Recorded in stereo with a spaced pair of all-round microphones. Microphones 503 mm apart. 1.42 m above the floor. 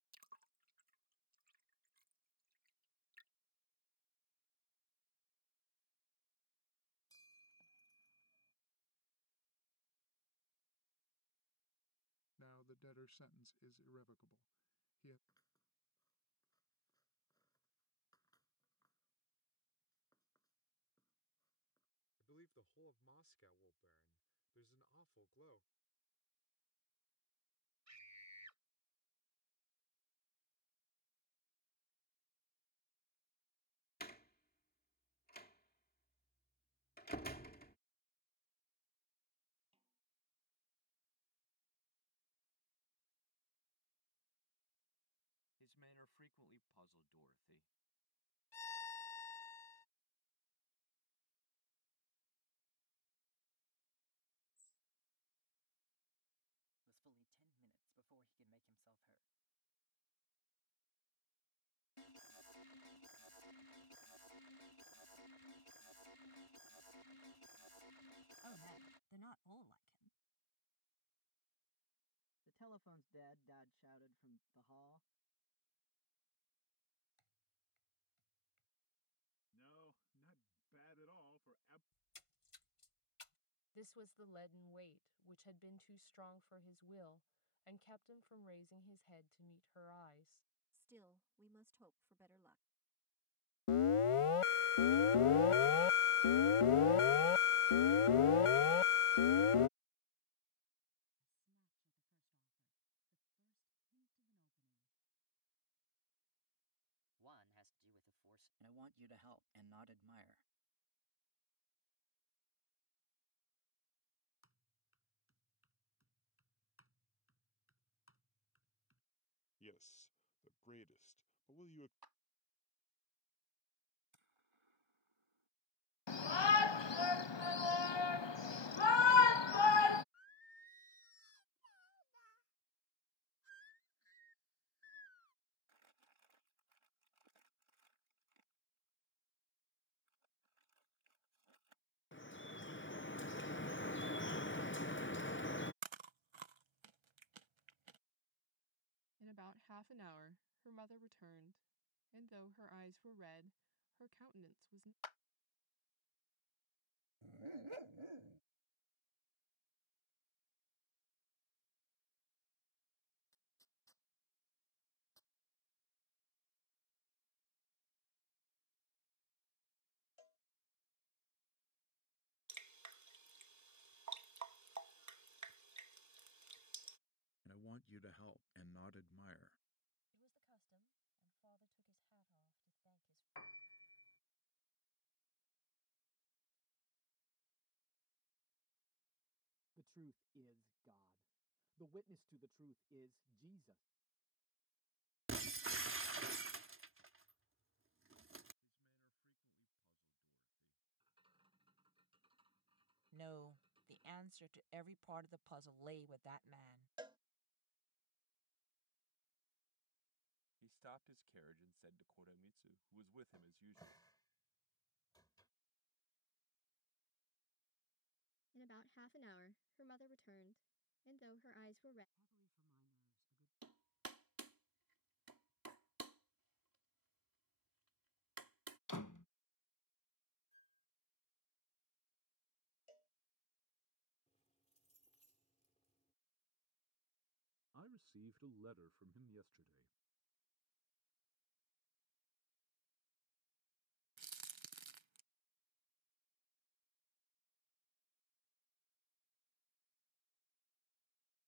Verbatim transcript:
Now the debtor's sentence is irrevocable. He has I believe the whole of Moscow will burn. There's an awful glow. His manner frequently puzzled Dorothy. It was fully ten minutes before he could make himself heard. Oh no, they're not all like him. The telephone's dead, Dad shouted from the hall. No, not bad at all for ab- This was the leaden weight, which had been too strong for his will, and kept him from raising his head to meet her eyes. Still, we must hope for better luck. Snap for the first outbreak, the first hint of an opening. One has to do with the force. And I want you to help and not admire. Yes, the greatest. But will you... In about half an hour, her mother returned, and though her eyes were red, her countenance was... And I want you to help and not admire. It was the custom, and Father took his hat off and thanked his friend. The truth is God. The witness to the truth is Jesus. His manner frequently puzzled Dorothy. No, the answer to every part of the puzzle lay with that man. He stopped his carriage and said to Koremitsu, who was with him as usual. In about half an hour, her mother returned, and though her eyes were red... Luckily for my nerves, the good... I received a letter from him yesterday.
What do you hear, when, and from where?
0.1 s a splash: 15° right (ahead or behind)
7.1 s a bell: 5° left (ahead or behind)
12.4 s a man speaking: 30° left (ahead or behind)
15.3 s scissors: 5° left (ahead or behind)
22.2 s a man speaking: 25° left (ahead or behind)
27.9 s a scream: 30° right (ahead or behind)
34.0 s a door slam: 20° left (ahead or behind)
39.7 s a snare drum: 10° right (ahead or behind)
45.6 s a man speaking: 45° left (ahead or behind)
48.5 s a violin: 60° left (ahead or behind)
54.6 s a bird: 25° left (ahead or behind)
56.9 s a man speaking: 65° right (ahead or behind)
62.0 s an alarm: 75° left (ahead or behind)
68.4 s a woman speaking: 70° left (ahead or behind)
72.5 s a man speaking: 45° left (ahead or behind)
77.2 s typing on a keyboard: 80° left
79.5 s a man speaking: 30° left (ahead or behind)
81.9 s a splash: 85° left
83.8 s a woman speaking: 80° left
90.7 s a woman speaking: 5° right (ahead or behind)
93.7 s an alarm: 80° left
101.2 s a woman speaking: 25° right (ahead or behind)
107.2 s a man speaking: 55° right (ahead or behind)
108.6 s a man speaking: 85° right
114.4 s typing on a keyboard: 25° left (ahead or behind)
119.6 s a man speaking: 15° left (ahead or behind)
122.0 s a clap: 45° right (ahead or behind)
124.1 s a gunshot: 70° right (ahead or behind)
126.1 s a shout: 60° left (ahead or behind)
130.1 s singing: 25° left (ahead or behind)
135.7 s crumpling: 65° right (ahead or behind)
142.1 s dripping: 25° left (ahead or behind)
145.8 s chewing: 65° right (ahead or behind)
149.2 s a woman speaking: 45° right (ahead or behind)
155.0 s a clap: 65° left (ahead or behind)
157.2 s a dog barking: 65° right (ahead or behind)
163.3 s tearing paper: 5° left (ahead or behind)
170.2 s a cowbell: 60° left (ahead or behind)
172.5 s dripping: 35° right (ahead or behind)
177.4 s a man speaking: 25° left (ahead or behind)
180.1 s a woman speaking: 60° right (ahead or behind)
183.3 s a piano: 45° left (ahead or behind)
189.8 s a man speaking: 10° right (ahead or behind)
195.3 s breaking glass: 25° right (ahead or behind)
198.6 s a man speaking: 60° left (ahead or behind)
201.0 s a rattle: 10° right (ahead or behind)
203.1 s a woman speaking: 75° right (ahead or behind)
207.0 s a cowbell: 10° right (ahead or behind)
210.6 s a man speaking: 65° right (ahead or behind)
213.3 s a cupboard door: 10° left (ahead or behind)
218.5 s a woman speaking: 20° left (ahead or behind)
222.2 s a woman speaking: 40° right (ahead or behind)
223.6 s hammering: 40° right (ahead or behind)
228.9 s a door slam: 35° left (ahead or behind)
230.5 s a flute: 15° right (ahead or behind)
232.9 s a cowbell: 70° left (ahead or behind)
234.3 s keys jangling: 15° left (ahead or behind)
237.7 s a man speaking: 30° right (ahead or behind)
244.2 s a crack: 65° right (ahead or behind)